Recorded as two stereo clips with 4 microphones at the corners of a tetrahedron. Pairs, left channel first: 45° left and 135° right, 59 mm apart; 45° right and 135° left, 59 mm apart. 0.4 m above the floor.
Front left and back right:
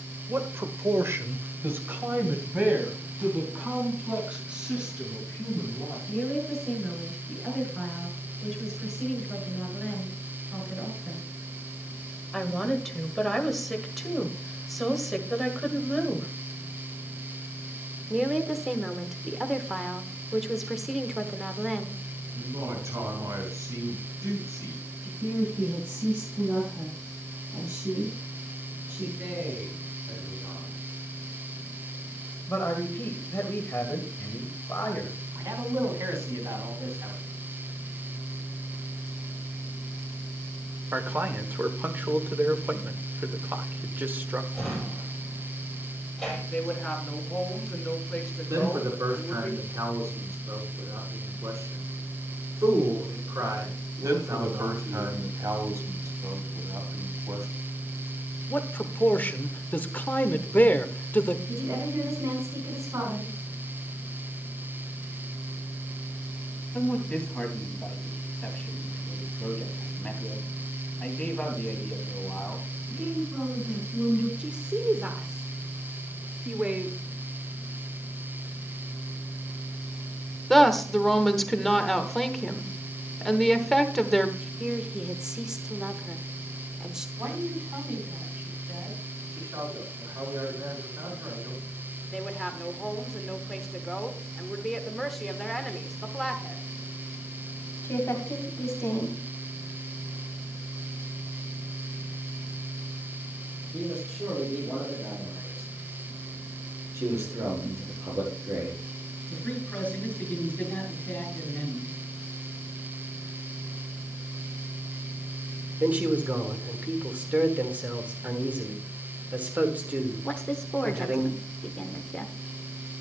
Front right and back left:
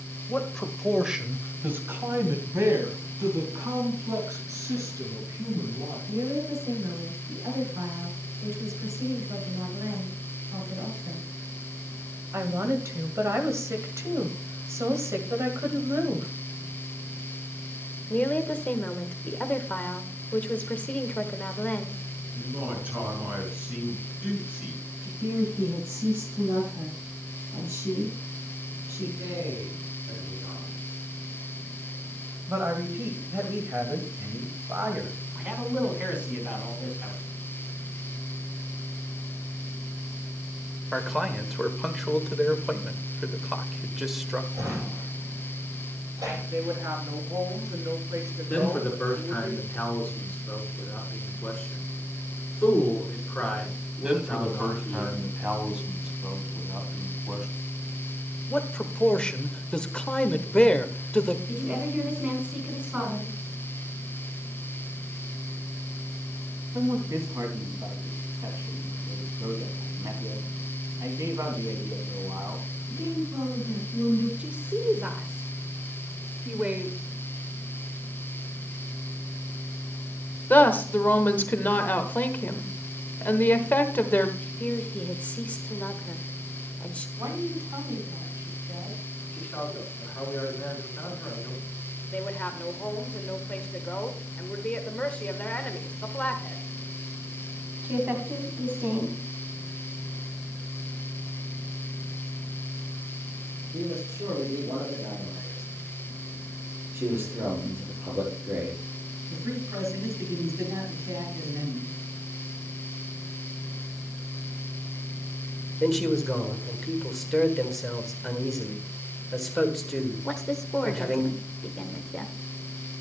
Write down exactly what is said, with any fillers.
What proportion does climate bear to the complex system of human life? Nearly at the same moment, the other cloud, which was proceeding toward the northern end, halted also. I wanted to, but I was sick too, so sick that I couldn't move. Nearly at the same moment, the other file, which was proceeding toward the northern end. In my time I have seen Dootsy. Here he had ceased to love her, and she, she nay, and we on. But I repeat that we haven't any fire. I have a little heresy about all this, however. Our clients were punctual to their appointment, for the clock had just struck. They would have no homes and no place to go. Then for the first time the talisman spoke without being questioned. Fool, it cried. Then for the first time the talisman spoke without being questioned. What proportion does climate bear to the... Did you ever hear this man speak of his father? Somewhat disheartened by the exception of the project I met with, I gave up the idea for a while. Gave up that moment to seize us. He waved. Thus the Romans could not outflank him, and the effect of their... Here he had ceased to love her, and she... Why didn't you tell me that, she said. She shall go. How we are men without her, I don't... They would have no homes and no place to go, and would be at the mercy of their enemies, the Flatheads. She affected disdain. He must surely be one of the dynamiters. She was thrown into the public grave. The Free Press investigators did not attack as an enemy. Then she was gone, and people stirred themselves uneasily, as folks do. What's this for, gentlemen? Began Macbeth.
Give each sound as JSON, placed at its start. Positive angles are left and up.
{"t": 0.3, "sound": "a man speaking", "azimuth_deg": -100, "distance_m": 1.1}
{"t": 6.1, "sound": "a woman speaking", "azimuth_deg": 135, "distance_m": 6.5}
{"t": 12.3, "sound": "a woman speaking", "azimuth_deg": 135, "distance_m": 1.6}
{"t": 18.1, "sound": "a woman speaking", "azimuth_deg": -55, "distance_m": 0.9}
{"t": 22.4, "sound": "a man speaking", "azimuth_deg": -160, "distance_m": 5.5}
{"t": 25.0, "sound": "a woman speaking", "azimuth_deg": -175, "distance_m": 8.0}
{"t": 29.2, "sound": "a man speaking", "azimuth_deg": 160, "distance_m": 4.0}
{"t": 32.5, "sound": "a man speaking", "azimuth_deg": 90, "distance_m": 1.5}
{"t": 35.4, "sound": "a man speaking", "azimuth_deg": -155, "distance_m": 4.0}
{"t": 40.9, "sound": "a man speaking", "azimuth_deg": -140, "distance_m": 1.0}
{"t": 44.5, "sound": "a drawer", "azimuth_deg": 135, "distance_m": 8.0}
{"t": 46.5, "sound": "a woman speaking", "azimuth_deg": 125, "distance_m": 4.0}
{"t": 48.5, "sound": "a man speaking", "azimuth_deg": -115, "distance_m": 4.0}
{"t": 54.0, "sound": "a man speaking", "azimuth_deg": -150, "distance_m": 2.5}
{"t": 58.5, "sound": "a man speaking", "azimuth_deg": 15, "distance_m": 0.9}
{"t": 61.5, "sound": "a woman speaking", "azimuth_deg": -160, "distance_m": 4.5}
{"t": 66.7, "sound": "a man speaking", "azimuth_deg": 115, "distance_m": 2.5}
{"t": 72.9, "sound": "a woman speaking", "azimuth_deg": 145, "distance_m": 5.5}
{"t": 74.4, "sound": "a woman speaking", "azimuth_deg": 175, "distance_m": 0.9}
{"t": 80.5, "sound": "a woman speaking", "azimuth_deg": -40, "distance_m": 0.9}
{"t": 84.4, "sound": "a woman speaking", "azimuth_deg": -70, "distance_m": 1.0}
{"t": 87.2, "sound": "a woman speaking", "azimuth_deg": 170, "distance_m": 3.5}
{"t": 89.3, "sound": "a man speaking", "azimuth_deg": -115, "distance_m": 4.5}
{"t": 92.1, "sound": "a woman speaking", "azimuth_deg": -40, "distance_m": 1.1}
{"t": 97.8, "sound": "a woman speaking", "azimuth_deg": 80, "distance_m": 2.0}
{"t": 103.7, "sound": "a man speaking", "azimuth_deg": 140, "distance_m": 7.0}
{"t": 106.9, "sound": "a man speaking", "azimuth_deg": -175, "distance_m": 6.0}
{"t": 109.3, "sound": "a man speaking", "azimuth_deg": 110, "distance_m": 5.0}
{"t": 115.8, "sound": "a man speaking", "azimuth_deg": -125, "distance_m": 1.4}
{"t": 120.2, "sound": "a woman speaking", "azimuth_deg": 15, "distance_m": 0.8}